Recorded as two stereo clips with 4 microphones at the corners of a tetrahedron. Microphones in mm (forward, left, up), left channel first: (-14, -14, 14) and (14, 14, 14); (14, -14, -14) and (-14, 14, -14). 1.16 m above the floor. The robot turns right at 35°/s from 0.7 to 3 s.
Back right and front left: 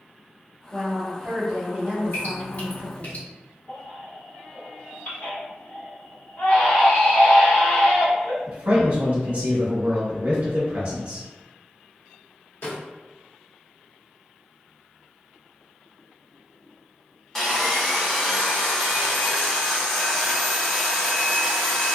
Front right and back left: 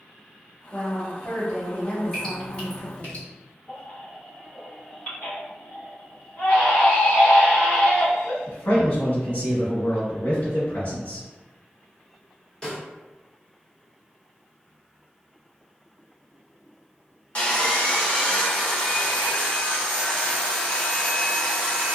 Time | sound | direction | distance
0.7 | a woman speaking | 55° right | 0.9 m
2.1 | dripping | 115° right | 1.4 m
3.7 | a baby crying | 95° right | 0.9 m
8.5 | a man speaking | 5° right | 1.2 m
12.6 | a snare drum | 120° right | 1.1 m
17.4 | sawing | 60° right | 0.7 m